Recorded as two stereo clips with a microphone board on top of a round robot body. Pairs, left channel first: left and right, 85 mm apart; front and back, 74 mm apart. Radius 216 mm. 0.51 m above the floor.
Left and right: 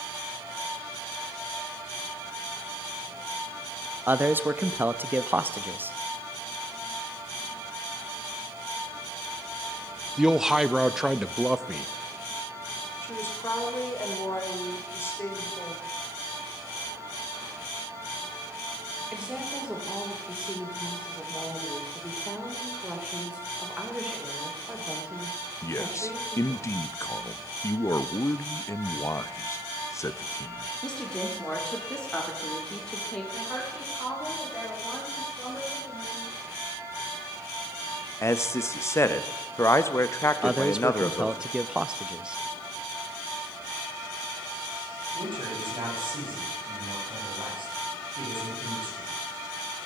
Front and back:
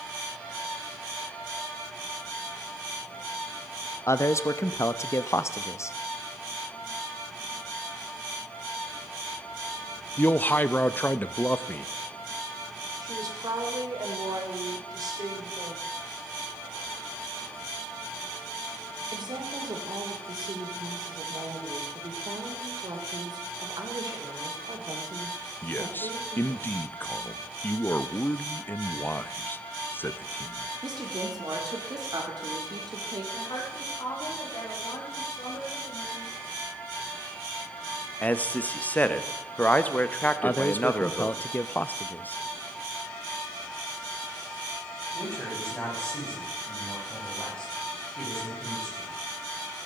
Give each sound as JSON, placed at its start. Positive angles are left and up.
{"t": 4.1, "sound": "a man speaking", "azimuth_deg": -30, "distance_m": 0.8}
{"t": 10.2, "sound": "a man speaking", "azimuth_deg": -15, "distance_m": 0.8}
{"t": 13.0, "sound": "a woman speaking", "azimuth_deg": 155, "distance_m": 3.0}
{"t": 19.1, "sound": "a woman speaking", "azimuth_deg": -165, "distance_m": 3.5}
{"t": 25.6, "sound": "a man speaking", "azimuth_deg": 50, "distance_m": 0.8}
{"t": 30.8, "sound": "a woman speaking", "azimuth_deg": 170, "distance_m": 2.5}
{"t": 33.3, "sound": "a woman speaking", "azimuth_deg": -10, "distance_m": 4.5}
{"t": 38.2, "sound": "a man speaking", "azimuth_deg": 55, "distance_m": 1.1}
{"t": 40.4, "sound": "a man speaking", "azimuth_deg": -25, "distance_m": 0.6}
{"t": 45.1, "sound": "a man speaking", "azimuth_deg": -75, "distance_m": 6.0}